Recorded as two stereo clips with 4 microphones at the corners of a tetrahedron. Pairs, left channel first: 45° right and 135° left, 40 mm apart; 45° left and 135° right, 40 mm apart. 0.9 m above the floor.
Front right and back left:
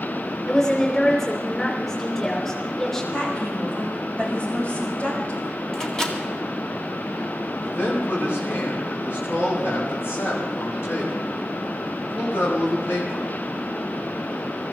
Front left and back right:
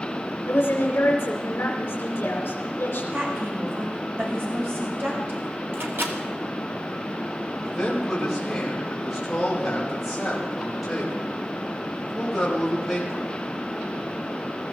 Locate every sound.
0.5 s a woman speaking: 20° left, 3 m
3.1 s a woman speaking: 105° right, 5.5 m
5.7 s a microwave: 120° right, 1.8 m
7.6 s a man speaking: 45° right, 4.5 m